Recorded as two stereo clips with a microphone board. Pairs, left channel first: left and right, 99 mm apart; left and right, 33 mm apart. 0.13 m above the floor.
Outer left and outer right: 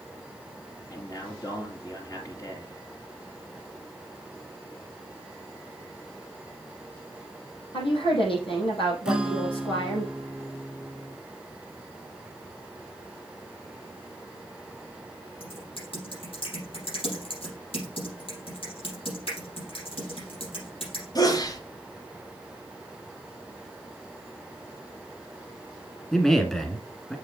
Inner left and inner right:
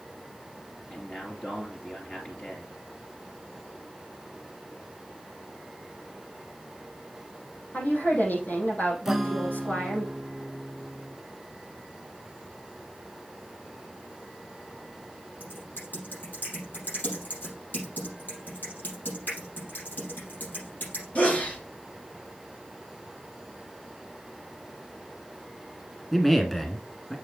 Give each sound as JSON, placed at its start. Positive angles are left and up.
{"t": 0.9, "sound": "a man speaking", "side_deg": 35, "distance_m": 2.5}
{"t": 7.7, "sound": "a woman speaking", "side_deg": 60, "distance_m": 5.5}
{"t": 9.1, "sound": "a guitar", "side_deg": -10, "distance_m": 0.7}
{"t": 15.4, "sound": "typing on a keyboard", "side_deg": 65, "distance_m": 5.0}
{"t": 21.1, "sound": "a sneeze", "side_deg": 40, "distance_m": 2.0}
{"t": 26.1, "sound": "a man speaking", "side_deg": 5, "distance_m": 1.1}